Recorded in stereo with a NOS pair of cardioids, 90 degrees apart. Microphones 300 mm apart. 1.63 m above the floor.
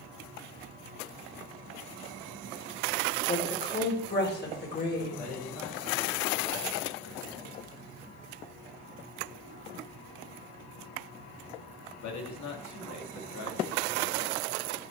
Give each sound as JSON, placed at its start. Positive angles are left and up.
{"t": 3.3, "sound": "a woman speaking", "azimuth_deg": 35, "distance_m": 4.5}
{"t": 5.2, "sound": "a man speaking", "azimuth_deg": 65, "distance_m": 5.0}
{"t": 12.0, "sound": "a man speaking", "azimuth_deg": 70, "distance_m": 3.5}